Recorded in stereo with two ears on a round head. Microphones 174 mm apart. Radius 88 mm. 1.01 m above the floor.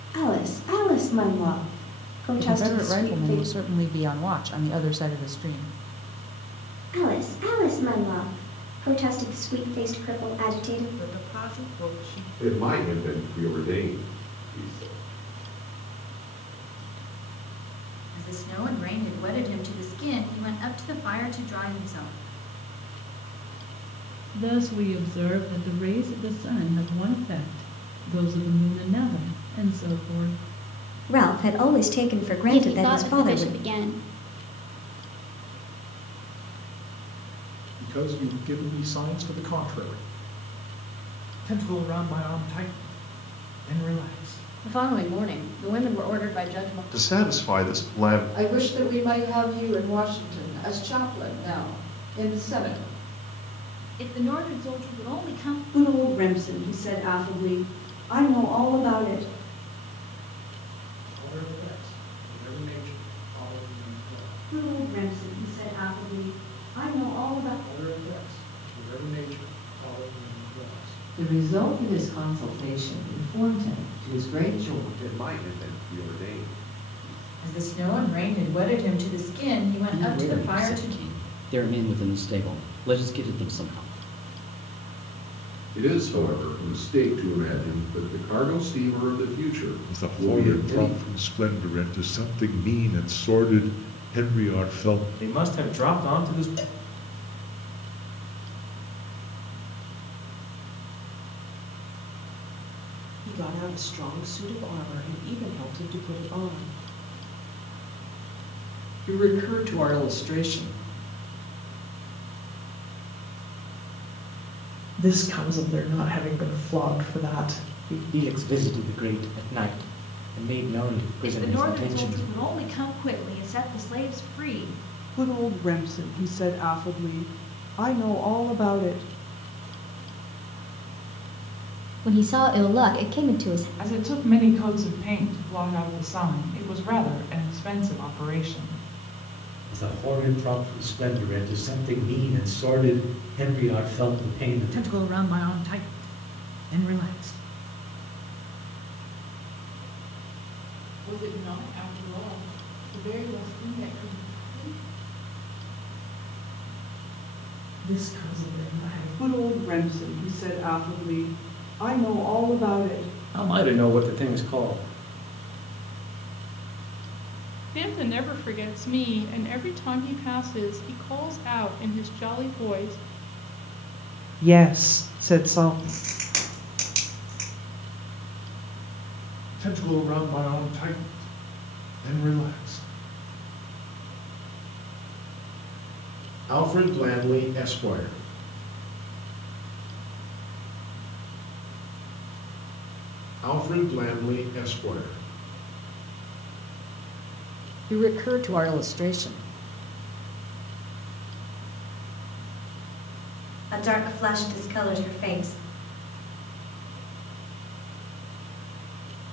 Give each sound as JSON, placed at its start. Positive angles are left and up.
{"t": 0.1, "sound": "a woman speaking", "side_deg": 25, "distance_m": 2.5}
{"t": 2.4, "sound": "a woman speaking", "side_deg": -20, "distance_m": 0.5}
{"t": 6.9, "sound": "a woman speaking", "side_deg": -60, "distance_m": 3.0}
{"t": 11.0, "sound": "a woman speaking", "side_deg": 70, "distance_m": 1.3}
{"t": 12.4, "sound": "a man speaking", "side_deg": -15, "distance_m": 3.0}
{"t": 18.1, "sound": "a woman speaking", "side_deg": 70, "distance_m": 1.8}
{"t": 24.3, "sound": "a woman speaking", "side_deg": -40, "distance_m": 0.7}
{"t": 31.1, "sound": "a woman speaking", "side_deg": 40, "distance_m": 1.0}
{"t": 32.5, "sound": "a woman speaking", "side_deg": -30, "distance_m": 0.7}
{"t": 37.8, "sound": "a man speaking", "side_deg": -65, "distance_m": 1.1}
{"t": 41.5, "sound": "a man speaking", "side_deg": 10, "distance_m": 1.1}
{"t": 44.6, "sound": "a woman speaking", "side_deg": 5, "distance_m": 1.2}
{"t": 46.9, "sound": "a man speaking", "side_deg": 15, "distance_m": 0.9}
{"t": 48.3, "sound": "a woman speaking", "side_deg": -25, "distance_m": 5.0}
{"t": 54.0, "sound": "a woman speaking", "side_deg": 0, "distance_m": 1.5}
{"t": 55.7, "sound": "a woman speaking", "side_deg": 45, "distance_m": 3.0}
{"t": 61.2, "sound": "a man speaking", "side_deg": -70, "distance_m": 4.0}
{"t": 64.5, "sound": "a woman speaking", "side_deg": -65, "distance_m": 2.5}
{"t": 67.6, "sound": "a man speaking", "side_deg": -80, "distance_m": 4.0}
{"t": 71.2, "sound": "a woman speaking", "side_deg": -25, "distance_m": 2.0}
{"t": 75.0, "sound": "a man speaking", "side_deg": -10, "distance_m": 1.4}
{"t": 77.4, "sound": "a woman speaking", "side_deg": 50, "distance_m": 3.0}
{"t": 79.9, "sound": "a man speaking", "side_deg": -30, "distance_m": 0.9}
{"t": 85.8, "sound": "a man speaking", "side_deg": -70, "distance_m": 2.5}
{"t": 89.9, "sound": "a man speaking", "side_deg": 40, "distance_m": 0.8}
{"t": 95.2, "sound": "a man speaking", "side_deg": 45, "distance_m": 1.5}
{"t": 96.6, "sound": "a cowbell", "side_deg": 70, "distance_m": 0.7}
{"t": 103.2, "sound": "a woman speaking", "side_deg": -35, "distance_m": 1.7}
{"t": 109.1, "sound": "a man speaking", "side_deg": 60, "distance_m": 2.0}
{"t": 115.0, "sound": "a woman speaking", "side_deg": -10, "distance_m": 1.1}
{"t": 118.1, "sound": "a man speaking", "side_deg": -25, "distance_m": 0.9}
{"t": 121.2, "sound": "a woman speaking", "side_deg": 80, "distance_m": 1.7}
{"t": 125.2, "sound": "a woman speaking", "side_deg": 20, "distance_m": 0.7}
{"t": 132.1, "sound": "a woman speaking", "side_deg": -25, "distance_m": 0.8}
{"t": 133.8, "sound": "a woman speaking", "side_deg": -5, "distance_m": 2.0}
{"t": 139.7, "sound": "a man speaking", "side_deg": -40, "distance_m": 3.0}
{"t": 144.7, "sound": "a man speaking", "side_deg": -70, "distance_m": 0.6}
{"t": 151.1, "sound": "a woman speaking", "side_deg": -45, "distance_m": 4.0}
{"t": 157.8, "sound": "a woman speaking", "side_deg": -85, "distance_m": 4.0}
{"t": 159.2, "sound": "a woman speaking", "side_deg": 10, "distance_m": 3.0}
{"t": 163.3, "sound": "a man speaking", "side_deg": -30, "distance_m": 1.1}
{"t": 167.8, "sound": "a woman speaking", "side_deg": 35, "distance_m": 0.7}
{"t": 174.4, "sound": "a woman speaking", "side_deg": -10, "distance_m": 0.5}
{"t": 175.8, "sound": "a crack", "side_deg": -70, "distance_m": 4.0}
{"t": 179.6, "sound": "a man speaking", "side_deg": 60, "distance_m": 1.6}
{"t": 186.5, "sound": "a man speaking", "side_deg": -50, "distance_m": 4.0}
{"t": 193.4, "sound": "a man speaking", "side_deg": 50, "distance_m": 3.5}
{"t": 197.9, "sound": "a man speaking", "side_deg": -15, "distance_m": 0.7}
{"t": 203.7, "sound": "a woman speaking", "side_deg": 65, "distance_m": 3.0}